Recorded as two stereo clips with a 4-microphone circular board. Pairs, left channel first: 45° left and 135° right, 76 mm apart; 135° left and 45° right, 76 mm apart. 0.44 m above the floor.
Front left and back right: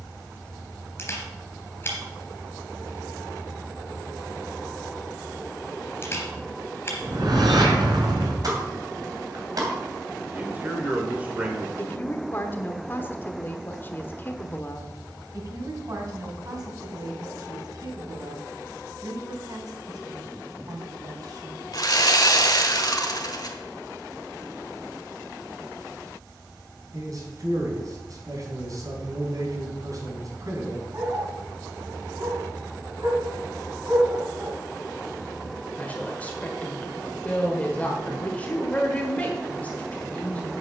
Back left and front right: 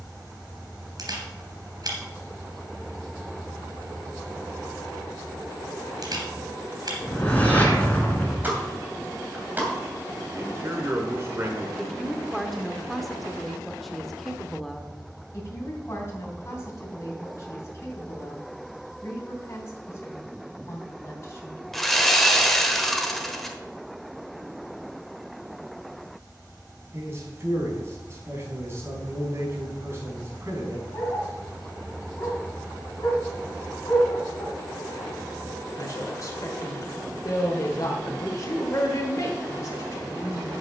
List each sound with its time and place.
1.0 s a camera shutter: 15° right, 3 m
7.0 s a whoosh: 155° right, 2.5 m
8.4 s a pop: 110° right, 3 m
10.3 s a man speaking: 75° right, 1.4 m
11.8 s a woman speaking: 50° left, 1.1 m
15.3 s a woman speaking: 175° right, 3 m
21.7 s sawing: 50° left, 1.2 m
26.9 s a man speaking: 100° right, 4 m
30.9 s a dog barking: 170° left, 4 m
35.8 s a woman speaking: 110° left, 1.5 m